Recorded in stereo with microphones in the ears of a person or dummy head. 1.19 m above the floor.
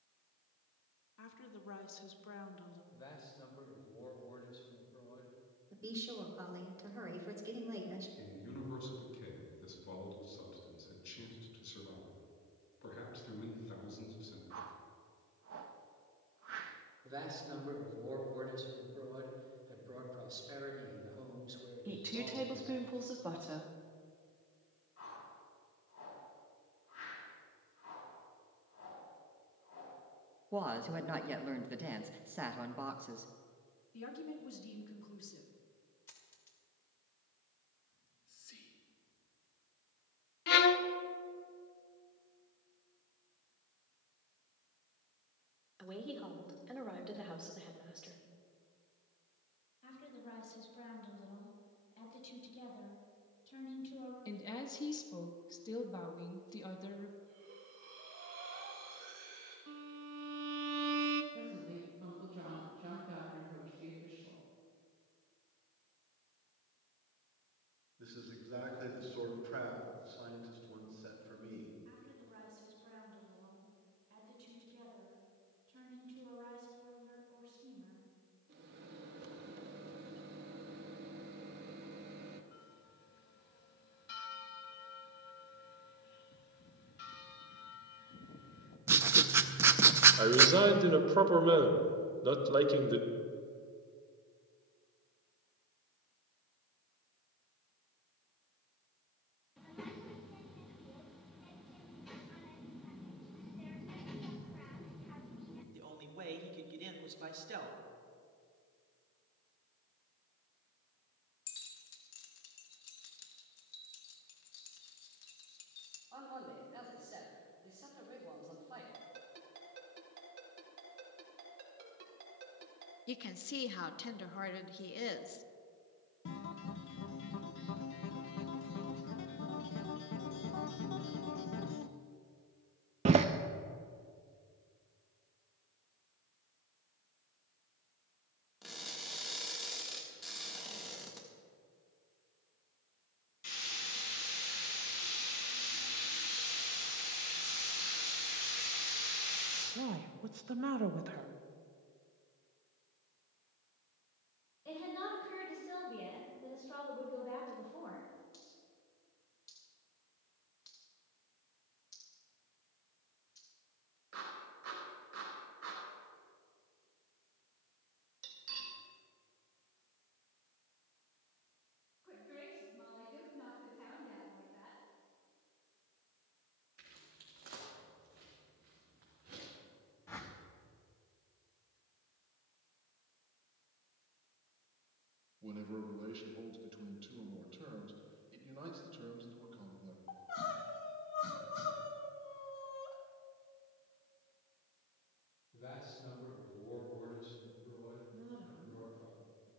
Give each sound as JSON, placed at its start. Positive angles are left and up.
{"t": 1.2, "sound": "a woman speaking", "side_deg": 75, "distance_m": 1.4}
{"t": 2.9, "sound": "a man speaking", "side_deg": 20, "distance_m": 2.5}
{"t": 5.7, "sound": "a woman speaking", "side_deg": -10, "distance_m": 3.0}
{"t": 8.2, "sound": "a man speaking", "side_deg": 70, "distance_m": 5.5}
{"t": 14.5, "sound": "a whoosh", "side_deg": -65, "distance_m": 0.8}
{"t": 17.0, "sound": "a man speaking", "side_deg": -15, "distance_m": 6.0}
{"t": 21.9, "sound": "a woman speaking", "side_deg": -15, "distance_m": 1.5}
{"t": 25.0, "sound": "a whoosh", "side_deg": 75, "distance_m": 3.5}
{"t": 30.5, "sound": "a woman speaking", "side_deg": -5, "distance_m": 0.8}
{"t": 33.9, "sound": "a woman speaking", "side_deg": 75, "distance_m": 2.0}
{"t": 36.1, "sound": "a dropped coin", "side_deg": 15, "distance_m": 1.7}
{"t": 37.9, "sound": "whispering", "side_deg": 80, "distance_m": 2.0}
{"t": 40.5, "sound": "a violin", "side_deg": 55, "distance_m": 0.8}
{"t": 45.8, "sound": "a woman speaking", "side_deg": -5, "distance_m": 1.8}
{"t": 49.8, "sound": "a woman speaking", "side_deg": 45, "distance_m": 5.0}
{"t": 54.2, "sound": "a woman speaking", "side_deg": 25, "distance_m": 1.2}
{"t": 57.2, "sound": "breathing", "side_deg": -60, "distance_m": 2.5}
{"t": 59.7, "sound": "a violin", "side_deg": -70, "distance_m": 1.2}
{"t": 61.3, "sound": "a woman speaking", "side_deg": -50, "distance_m": 4.0}
{"t": 68.0, "sound": "a man speaking", "side_deg": -70, "distance_m": 3.0}
{"t": 71.8, "sound": "a woman speaking", "side_deg": -50, "distance_m": 6.0}
{"t": 78.5, "sound": "a microwave", "side_deg": -55, "distance_m": 1.4}
{"t": 82.5, "sound": "a bell", "side_deg": 60, "distance_m": 1.5}
{"t": 88.9, "sound": "writing", "side_deg": -10, "distance_m": 0.6}
{"t": 90.2, "sound": "a man speaking", "side_deg": -20, "distance_m": 1.5}
{"t": 99.6, "sound": "a child speaking", "side_deg": -5, "distance_m": 1.2}
{"t": 105.7, "sound": "a man speaking", "side_deg": -50, "distance_m": 2.5}
{"t": 111.5, "sound": "keys jangling", "side_deg": 80, "distance_m": 1.4}
{"t": 116.1, "sound": "a man speaking", "side_deg": -25, "distance_m": 4.0}
{"t": 118.9, "sound": "a ringtone", "side_deg": -60, "distance_m": 4.0}
{"t": 123.1, "sound": "a woman speaking", "side_deg": 55, "distance_m": 0.7}
{"t": 126.2, "sound": "a guitar", "side_deg": 60, "distance_m": 0.5}
{"t": 133.1, "sound": "a door slam", "side_deg": -35, "distance_m": 0.6}
{"t": 138.6, "sound": "crushing", "side_deg": -5, "distance_m": 1.5}
{"t": 143.4, "sound": "frying", "side_deg": 40, "distance_m": 5.0}
{"t": 149.8, "sound": "a woman speaking", "side_deg": -55, "distance_m": 0.8}
{"t": 154.7, "sound": "a woman speaking", "side_deg": 20, "distance_m": 4.0}
{"t": 158.3, "sound": "a dropped coin", "side_deg": 10, "distance_m": 1.3}
{"t": 164.1, "sound": "a clap", "side_deg": -85, "distance_m": 4.5}
{"t": 168.2, "sound": "cutlery clinking", "side_deg": -75, "distance_m": 2.0}
{"t": 172.0, "sound": "a woman speaking", "side_deg": 0, "distance_m": 6.0}
{"t": 176.8, "sound": "footsteps", "side_deg": -60, "distance_m": 4.0}
{"t": 180.1, "sound": "a whoosh", "side_deg": 10, "distance_m": 1.3}
{"t": 185.4, "sound": "a man speaking", "side_deg": -30, "distance_m": 4.5}
{"t": 190.1, "sound": "crying", "side_deg": 60, "distance_m": 1.9}
{"t": 195.5, "sound": "a man speaking", "side_deg": 45, "distance_m": 3.5}
{"t": 198.1, "sound": "a woman speaking", "side_deg": -80, "distance_m": 4.0}